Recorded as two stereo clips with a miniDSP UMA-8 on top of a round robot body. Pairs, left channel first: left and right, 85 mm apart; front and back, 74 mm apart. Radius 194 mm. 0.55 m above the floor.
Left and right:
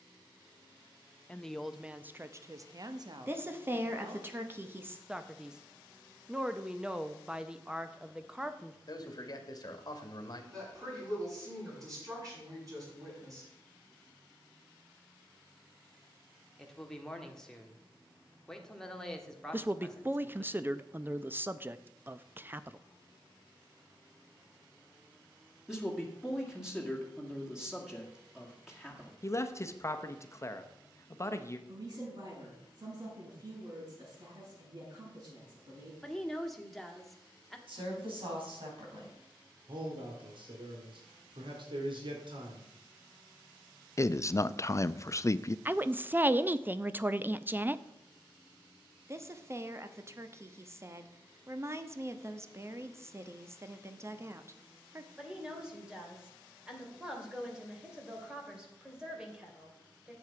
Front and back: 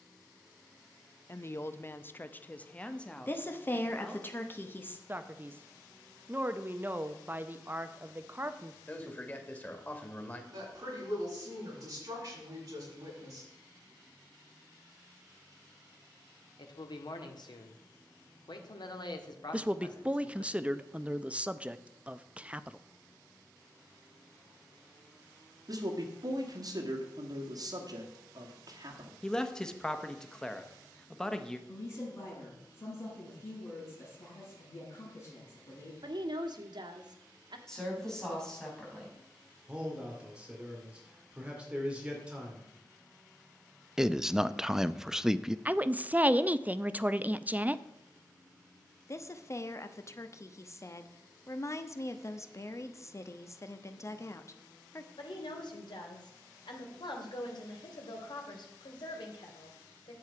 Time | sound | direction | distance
1.3 | a woman speaking | 20° left | 0.9 m
3.3 | a woman speaking | 45° right | 1.3 m
5.1 | a man speaking | 160° right | 0.9 m
8.9 | a man speaking | 60° left | 2 m
10.5 | a woman speaking | 140° right | 7.5 m
16.6 | a man speaking | 5° left | 1.7 m
19.5 | a man speaking | 125° right | 0.7 m
25.7 | a man speaking | 175° right | 2.0 m
29.2 | a man speaking | 75° left | 1.2 m
31.7 | a woman speaking | 50° right | 6 m
36.0 | a woman speaking | 175° left | 1.6 m
37.7 | a woman speaking | 85° right | 4.5 m
39.7 | a man speaking | 105° right | 2.5 m
44.0 | a man speaking | 100° left | 0.6 m
45.6 | a woman speaking | 135° right | 0.7 m
49.1 | a woman speaking | 40° right | 1.1 m
55.2 | a woman speaking | 10° right | 2.5 m